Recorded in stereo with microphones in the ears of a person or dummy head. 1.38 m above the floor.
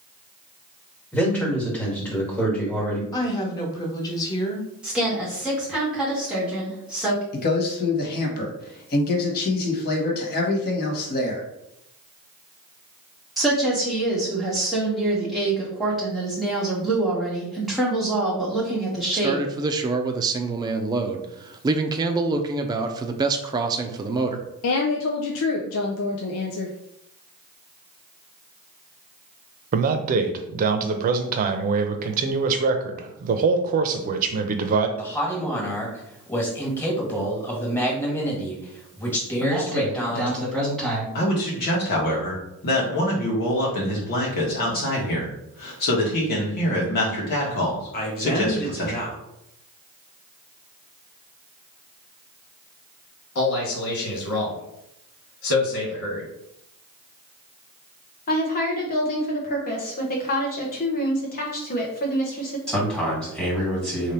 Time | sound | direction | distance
1.1 | a man speaking | 10° left (ahead or behind) | 2 m
3.1 | a woman speaking | 20° left (ahead or behind) | 1.2 m
4.8 | a woman speaking | centre (ahead or behind) | 1.8 m
7.3 | a man speaking | 50° left (ahead or behind) | 1.4 m
13.4 | a woman speaking | 5° left (ahead or behind) | 1.8 m
19.1 | a man speaking | 25° right (ahead or behind) | 0.6 m
24.6 | a woman speaking | 85° left | 0.6 m
29.7 | a man speaking | 45° right (ahead or behind) | 0.7 m
35.0 | a man speaking | 10° left (ahead or behind) | 1.5 m
39.4 | a man speaking | 10° left (ahead or behind) | 2.5 m
41.1 | a man speaking | 60° left (ahead or behind) | 1.6 m
47.9 | a man speaking | 50° left (ahead or behind) | 1.3 m
53.4 | a man speaking | 90° left | 2 m
58.3 | a woman speaking | 55° left (ahead or behind) | 1.2 m
62.7 | a man speaking | 10° left (ahead or behind) | 2.5 m